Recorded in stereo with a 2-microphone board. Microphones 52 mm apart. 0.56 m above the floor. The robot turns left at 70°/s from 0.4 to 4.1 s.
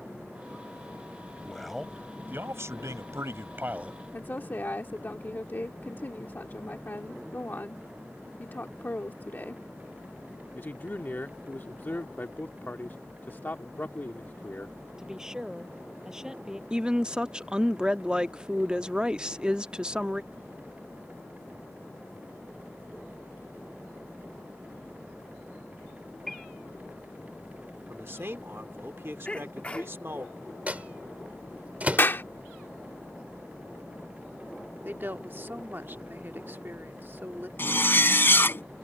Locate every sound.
1.4 s a man speaking: 15° left; by 4.0 s 165° right
4.1 s a woman speaking: 40° left (ahead or behind)
10.5 s a man speaking: 40° left (ahead or behind)
15.0 s a woman speaking: 15° right (ahead or behind)
16.7 s a woman speaking: 15° right (ahead or behind)
26.3 s a piano: 5° left (ahead or behind)
27.9 s a man speaking: 50° right (ahead or behind)
29.2 s a sneeze: 25° left (ahead or behind)
30.7 s a microwave: 30° right (ahead or behind)
32.0 s a clap: 45° left (ahead or behind)
34.9 s a woman speaking: 45° right (ahead or behind)
37.6 s a zipper: 50° left (ahead or behind)